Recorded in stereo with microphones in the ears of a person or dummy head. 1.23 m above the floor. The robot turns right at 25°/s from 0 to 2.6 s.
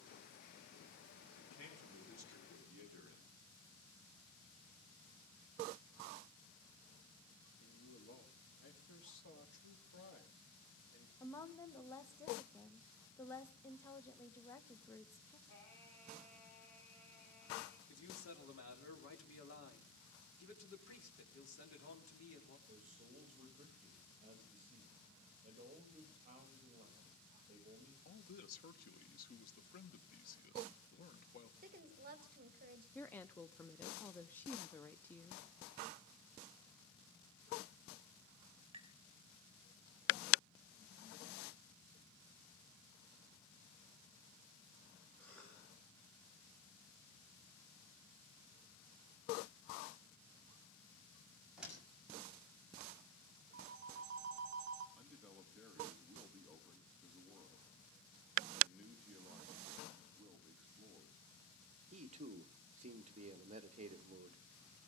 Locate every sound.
1.4 s a man speaking: 105° left, 8.5 m; by 3.5 s 140° left, 8.5 m
7.6 s a man speaking: 75° left (ahead or behind), 2.5 m
11.2 s a woman speaking: 5° left (ahead or behind), 1.1 m
15.5 s singing: 10° left (ahead or behind), 7 m
17.9 s a man speaking: 70° left (ahead or behind), 4 m
22.7 s a man speaking: 40° right (ahead or behind), 7 m
28.1 s a man speaking: 55° left (ahead or behind), 1.2 m
31.6 s a woman speaking: 50° right (ahead or behind), 1.6 m
33.0 s a woman speaking: 15° left (ahead or behind), 0.5 m
38.7 s tapping: 35° right (ahead or behind), 2.5 m
45.2 s a cough: centre (ahead or behind), 8.5 m
51.6 s a door slam: 10° right (ahead or behind), 6.5 m
53.5 s a phone ringing: 60° right (ahead or behind), 1.0 m
55.0 s a man speaking: 5° right (ahead or behind), 2.5 m
61.9 s a man speaking: 45° right (ahead or behind), 1.0 m